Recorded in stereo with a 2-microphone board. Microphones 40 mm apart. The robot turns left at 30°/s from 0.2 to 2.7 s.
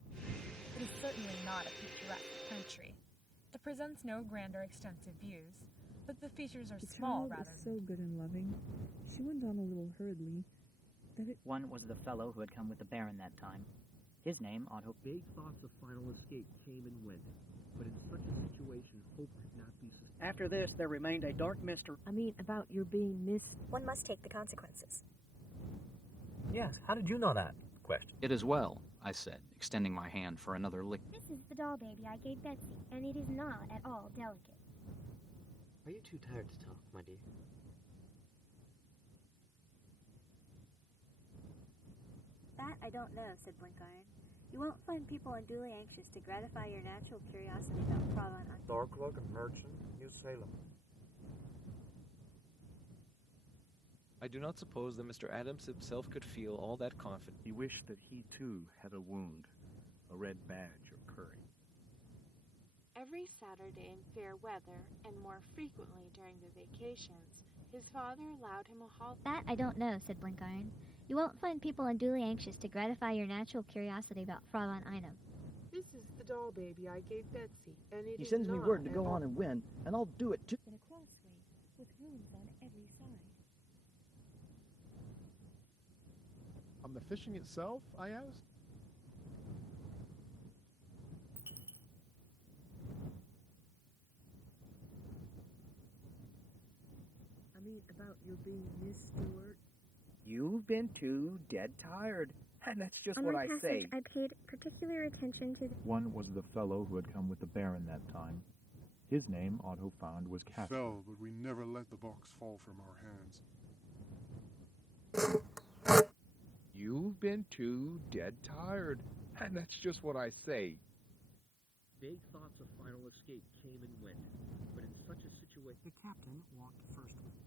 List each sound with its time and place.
0.8 s a woman speaking: 70° left; by 7.8 s 10° left
6.8 s a woman speaking: 80° left
11.4 s a man speaking: 40° right (ahead or behind)
15.0 s a man speaking: 40° left (ahead or behind)
20.2 s a man speaking: 40° left (ahead or behind)
22.1 s a woman speaking: 45° left (ahead or behind)
23.7 s a woman speaking: 80° right
26.5 s a man speaking: 65° left (ahead or behind)
28.2 s a man speaking: 20° left (ahead or behind)
31.1 s a woman speaking: 40° left (ahead or behind)
35.9 s a man speaking: 25° right (ahead or behind)
42.6 s a woman speaking: 75° left (ahead or behind)
48.7 s a man speaking: 70° right (ahead or behind)
54.2 s a man speaking: 15° left (ahead or behind)
57.5 s a man speaking: 40° right (ahead or behind)
63.0 s a woman speaking: 25° right (ahead or behind)
69.2 s a woman speaking: 25° right (ahead or behind)
75.7 s a woman speaking: 25° left (ahead or behind)
78.2 s a man speaking: 25° left (ahead or behind)
80.7 s a woman speaking: 50° right (ahead or behind)
86.8 s a man speaking: 10° left (ahead or behind)
91.4 s a dropped coin: 70° right (ahead or behind)
97.5 s a woman speaking: 60° left (ahead or behind)
100.2 s a man speaking: 50° right (ahead or behind)
103.2 s a woman speaking: 55° left (ahead or behind)
105.8 s a man speaking: 45° right (ahead or behind)
110.5 s a man speaking: 15° right (ahead or behind)
115.1 s sawing: 5° right (ahead or behind)
116.7 s a man speaking: 30° right (ahead or behind)
122.0 s a man speaking: 35° left (ahead or behind)
125.8 s a man speaking: 65° right (ahead or behind)